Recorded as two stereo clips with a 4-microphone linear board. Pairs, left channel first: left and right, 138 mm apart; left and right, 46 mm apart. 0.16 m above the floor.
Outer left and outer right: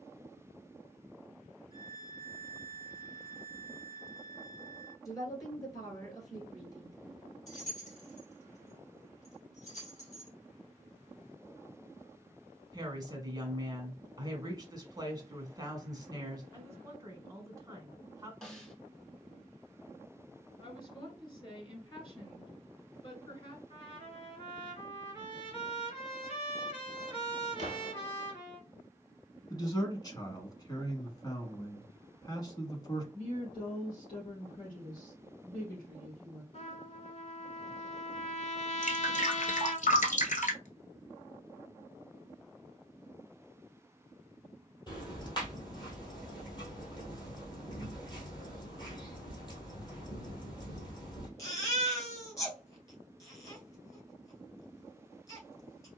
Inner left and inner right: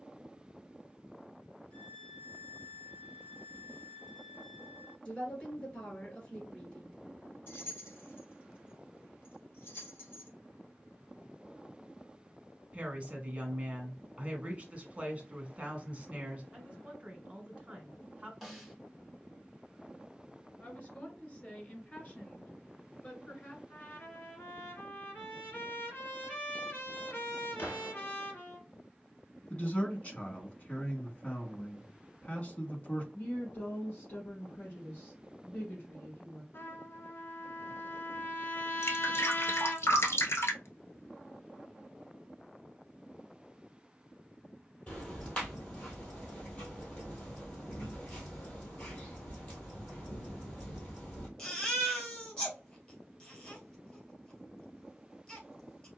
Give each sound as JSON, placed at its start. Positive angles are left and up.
{"t": 1.7, "sound": "a violin", "side_deg": 25, "distance_m": 0.7}
{"t": 5.0, "sound": "a woman speaking", "side_deg": 25, "distance_m": 2.0}
{"t": 7.5, "sound": "keys jangling", "side_deg": 55, "distance_m": 2.5}
{"t": 12.7, "sound": "a woman speaking", "side_deg": -30, "distance_m": 1.2}
{"t": 16.5, "sound": "a woman speaking", "side_deg": -25, "distance_m": 1.1}
{"t": 18.4, "sound": "a snare drum", "side_deg": 5, "distance_m": 1.4}
{"t": 20.6, "sound": "a woman speaking", "side_deg": 30, "distance_m": 1.3}
{"t": 23.7, "sound": "a trumpet", "side_deg": 40, "distance_m": 2.5}
{"t": 27.6, "sound": "a gunshot", "side_deg": 55, "distance_m": 1.1}
{"t": 29.5, "sound": "a man speaking", "side_deg": 30, "distance_m": 1.3}
{"t": 33.1, "sound": "a woman speaking", "side_deg": 35, "distance_m": 2.5}
{"t": 36.5, "sound": "a trumpet", "side_deg": 50, "distance_m": 0.8}
{"t": 38.8, "sound": "dripping", "side_deg": 65, "distance_m": 1.0}
{"t": 44.9, "sound": "ticking", "side_deg": 35, "distance_m": 2.0}
{"t": 51.4, "sound": "a baby crying", "side_deg": 25, "distance_m": 2.0}